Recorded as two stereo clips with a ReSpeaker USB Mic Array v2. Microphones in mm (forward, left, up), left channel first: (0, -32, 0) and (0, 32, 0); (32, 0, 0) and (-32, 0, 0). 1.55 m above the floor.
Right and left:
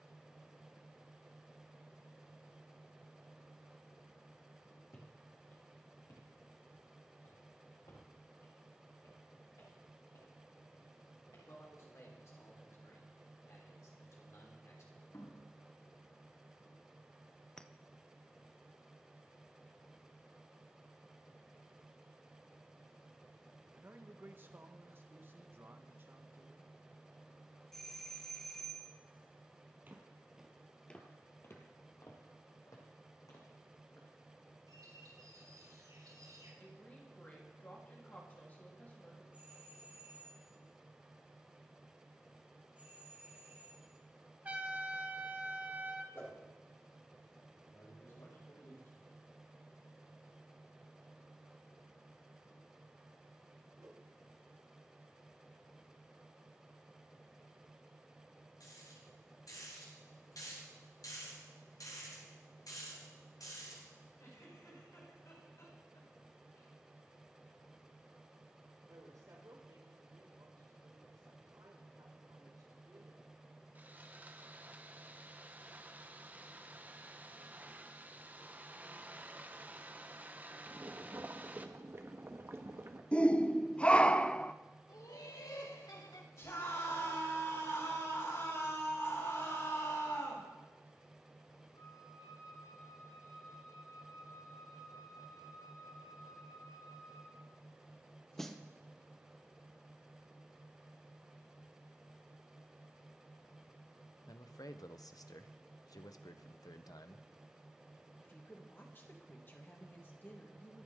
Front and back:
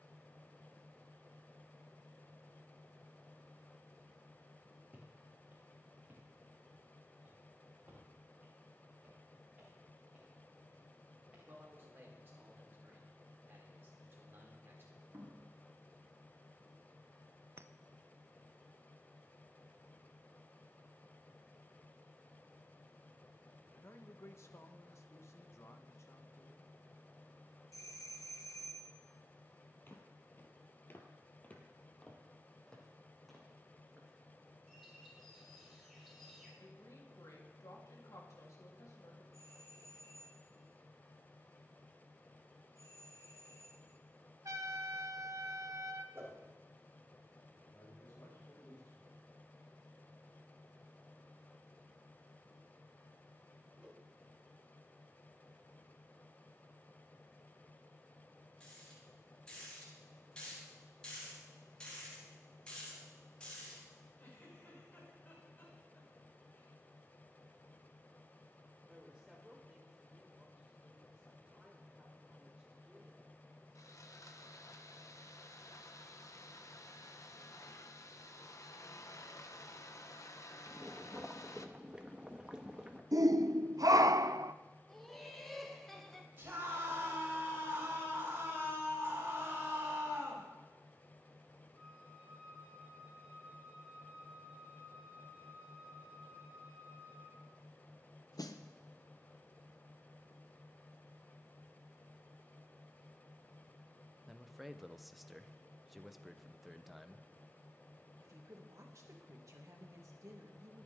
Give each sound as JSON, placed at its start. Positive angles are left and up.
{"t": 4.9, "sound": "footsteps", "azimuth_deg": -125, "distance_m": 5.0}
{"t": 11.5, "sound": "a man speaking", "azimuth_deg": -125, "distance_m": 4.0}
{"t": 15.1, "sound": "knocking", "azimuth_deg": -125, "distance_m": 7.5}
{"t": 17.6, "sound": "a clink", "azimuth_deg": -165, "distance_m": 0.5}
{"t": 23.7, "sound": "a man speaking", "azimuth_deg": 40, "distance_m": 1.1}
{"t": 27.7, "sound": "a doorbell", "azimuth_deg": -5, "distance_m": 1.4}
{"t": 29.9, "sound": "footsteps", "azimuth_deg": 40, "distance_m": 2.0}
{"t": 34.7, "sound": "a bird", "azimuth_deg": 85, "distance_m": 5.5}
{"t": 36.6, "sound": "a woman speaking", "azimuth_deg": -25, "distance_m": 3.5}
{"t": 39.3, "sound": "a doorbell", "azimuth_deg": 25, "distance_m": 4.0}
{"t": 44.5, "sound": "a trumpet", "azimuth_deg": 155, "distance_m": 1.3}
{"t": 46.1, "sound": "a whoosh", "azimuth_deg": -135, "distance_m": 3.5}
{"t": 47.6, "sound": "a man speaking", "azimuth_deg": -55, "distance_m": 4.0}
{"t": 53.8, "sound": "a whoosh", "azimuth_deg": 105, "distance_m": 3.0}
{"t": 58.6, "sound": "a rattle", "azimuth_deg": -75, "distance_m": 8.0}
{"t": 64.2, "sound": "a giggle", "azimuth_deg": -60, "distance_m": 6.5}
{"t": 68.9, "sound": "a woman speaking", "azimuth_deg": 90, "distance_m": 4.5}
{"t": 73.8, "sound": "sawing", "azimuth_deg": 30, "distance_m": 0.9}
{"t": 80.7, "sound": "boiling", "azimuth_deg": 115, "distance_m": 1.1}
{"t": 83.1, "sound": "a shout", "azimuth_deg": -160, "distance_m": 0.6}
{"t": 84.9, "sound": "laughter", "azimuth_deg": -85, "distance_m": 2.5}
{"t": 86.4, "sound": "a scream", "azimuth_deg": -125, "distance_m": 7.5}
{"t": 91.8, "sound": "a flute", "azimuth_deg": -105, "distance_m": 7.5}
{"t": 98.4, "sound": "a snare drum", "azimuth_deg": -5, "distance_m": 1.0}
{"t": 104.3, "sound": "a man speaking", "azimuth_deg": -90, "distance_m": 0.8}
{"t": 108.2, "sound": "a woman speaking", "azimuth_deg": -145, "distance_m": 2.0}